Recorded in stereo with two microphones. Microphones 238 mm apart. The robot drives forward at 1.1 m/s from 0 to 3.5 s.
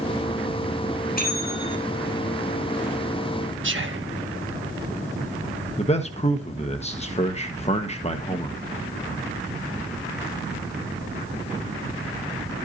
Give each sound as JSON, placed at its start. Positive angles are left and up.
{"t": 1.2, "sound": "a bell", "side_deg": 40, "distance_m": 2.0}
{"t": 3.6, "sound": "whispering", "side_deg": -55, "distance_m": 1.5}
{"t": 5.8, "sound": "a man speaking", "side_deg": 25, "distance_m": 0.9}